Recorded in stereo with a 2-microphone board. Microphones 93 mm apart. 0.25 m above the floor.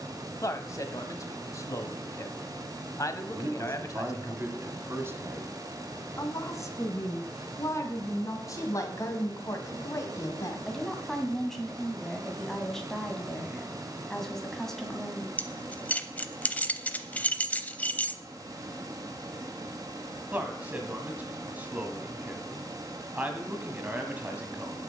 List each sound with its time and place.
0.4 s a man speaking: 40° left (ahead or behind), 1.2 m
3.3 s a man speaking: 30° right (ahead or behind), 1.5 m
6.2 s a woman speaking: 35° left (ahead or behind), 1.9 m
8.5 s a woman speaking: 40° left (ahead or behind), 2 m
10.7 s a woman speaking: 5° left (ahead or behind), 1.8 m
15.4 s keys jangling: 20° left (ahead or behind), 0.7 m
20.3 s a man speaking: 20° right (ahead or behind), 1.5 m